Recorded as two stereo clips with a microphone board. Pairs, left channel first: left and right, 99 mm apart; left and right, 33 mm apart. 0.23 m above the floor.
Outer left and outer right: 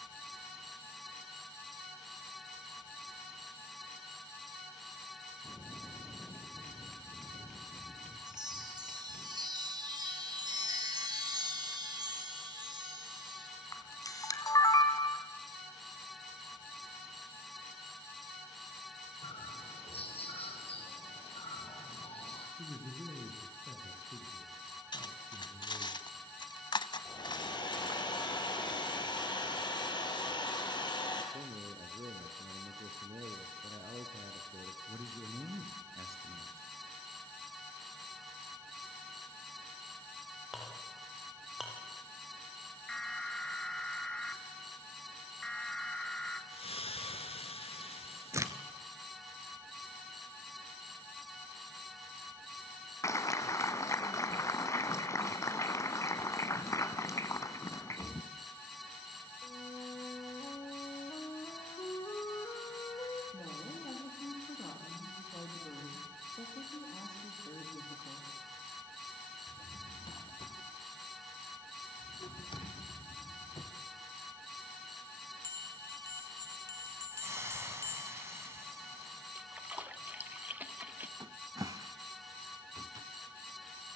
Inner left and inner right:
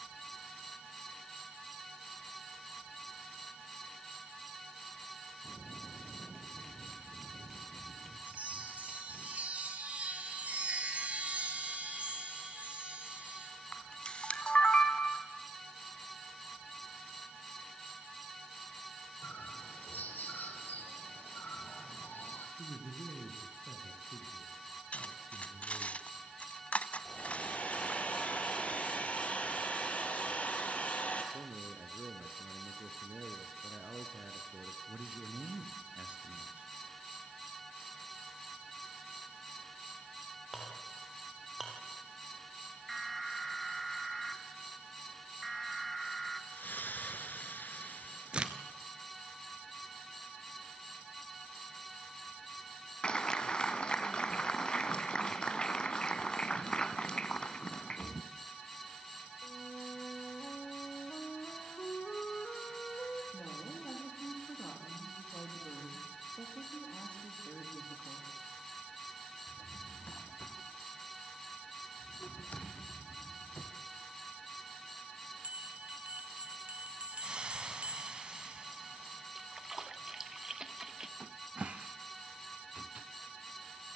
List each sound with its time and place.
5.4 s a bell: 5° left (ahead or behind), 5.5 m
8.3 s a chime: 40° right (ahead or behind), 4 m
13.7 s a camera shutter: 35° left (ahead or behind), 2 m
19.2 s a bird: 70° left (ahead or behind), 6.5 m
22.6 s a man speaking: 20° right (ahead or behind), 3 m
24.9 s cutlery clinking: 50° left (ahead or behind), 0.7 m
27.1 s a hair dryer: 45° left (ahead or behind), 4 m
31.3 s a man speaking: 60° right (ahead or behind), 2.5 m
34.9 s a man speaking: 35° right (ahead or behind), 2.5 m
40.5 s a clink: centre (ahead or behind), 4.5 m
42.9 s an alarm: 10° left (ahead or behind), 1.6 m
46.5 s a splash: 75° left (ahead or behind), 1.3 m
48.3 s a crack: 30° right (ahead or behind), 1.7 m
53.0 s a clap: 30° left (ahead or behind), 1.4 m
59.4 s a flute: 35° left (ahead or behind), 4 m
63.3 s a woman speaking: 40° left (ahead or behind), 9 m
69.5 s a drawer: 55° left (ahead or behind), 3.5 m
75.4 s a bell: 40° right (ahead or behind), 0.7 m
77.1 s a splash: 25° right (ahead or behind), 1.0 m
79.3 s a splash: 15° right (ahead or behind), 1.0 m
81.2 s a cupboard door: 35° right (ahead or behind), 0.7 m